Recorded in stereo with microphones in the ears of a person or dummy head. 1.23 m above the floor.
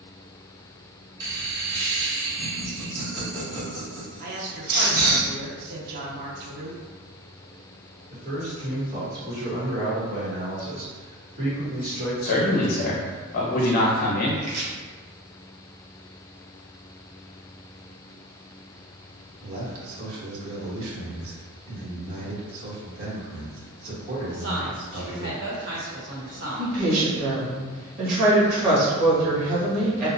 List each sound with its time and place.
1.2 s laughter: 55° right (ahead or behind), 1.6 m
4.2 s a man speaking: 55° right (ahead or behind), 0.8 m
8.1 s a man speaking: 35° right (ahead or behind), 1.1 m
12.2 s a man speaking: 45° left (ahead or behind), 1.0 m
14.4 s chopping: 85° right, 0.9 m
19.4 s a man speaking: 50° right (ahead or behind), 1.4 m
24.3 s a woman speaking: 55° right (ahead or behind), 1.1 m
26.6 s a woman speaking: 45° right (ahead or behind), 1.8 m